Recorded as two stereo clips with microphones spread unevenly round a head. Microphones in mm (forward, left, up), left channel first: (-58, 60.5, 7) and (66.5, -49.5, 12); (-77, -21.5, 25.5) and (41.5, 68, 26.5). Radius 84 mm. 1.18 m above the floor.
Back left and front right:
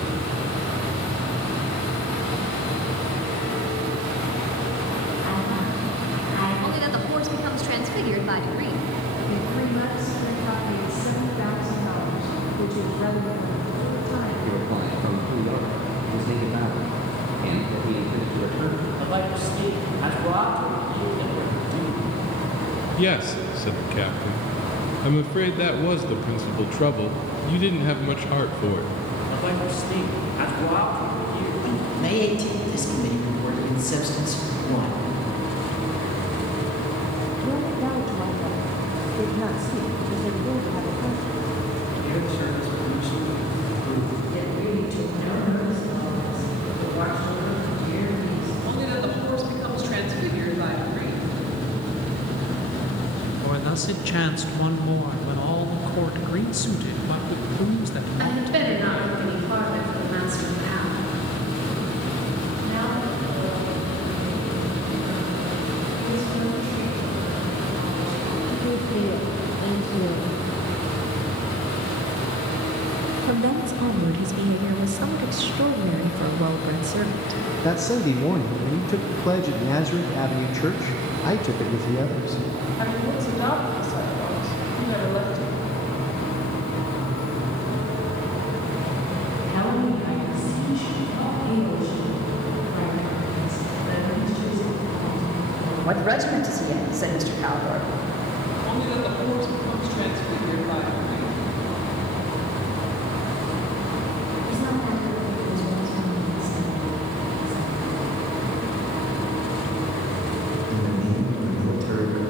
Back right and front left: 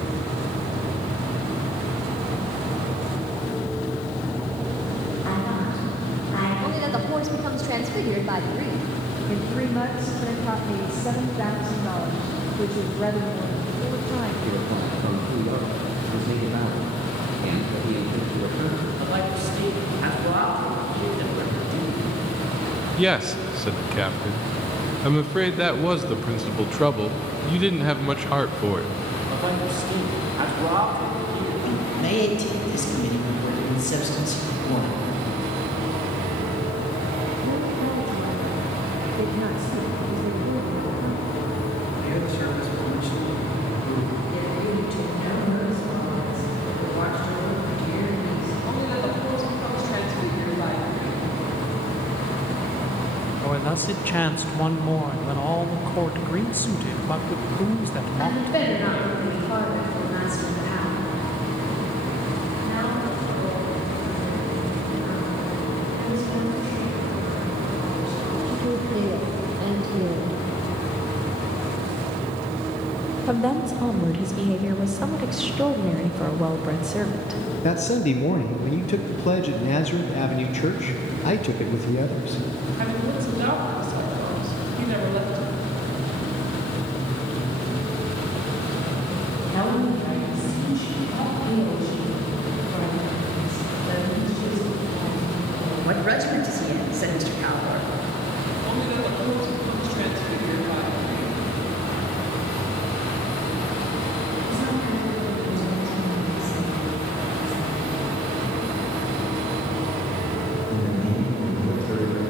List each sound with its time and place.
5.2 s a woman speaking: 150° left, 3 m
6.6 s a woman speaking: 35° right, 1.1 m
9.3 s a woman speaking: 135° left, 1.4 m
14.4 s a man speaking: straight ahead, 1.0 m
19.0 s a man speaking: 20° left, 2.5 m
23.0 s a man speaking: 125° left, 0.5 m
29.3 s a man speaking: 100° left, 1.8 m
31.6 s a man speaking: straight behind, 2 m
37.4 s a woman speaking: 45° left, 1.1 m
42.0 s a man speaking: 170° right, 2.5 m
44.3 s a woman speaking: 165° left, 3.5 m
48.6 s a woman speaking: 75° right, 2.5 m
53.4 s a man speaking: 140° left, 0.8 m
58.2 s a woman speaking: 70° right, 2.5 m
62.6 s a woman speaking: 15° left, 6 m
68.5 s a woman speaking: 95° left, 1.1 m
73.3 s a woman speaking: 50° right, 0.7 m
77.6 s a man speaking: 160° right, 0.7 m
82.8 s a woman speaking: 70° left, 2 m
89.5 s a woman speaking: 155° left, 5.5 m
95.8 s a woman speaking: 30° left, 1.5 m
98.7 s a woman speaking: 80° left, 2.5 m
104.5 s a woman speaking: 25° left, 5 m
110.7 s a man speaking: 60° right, 3 m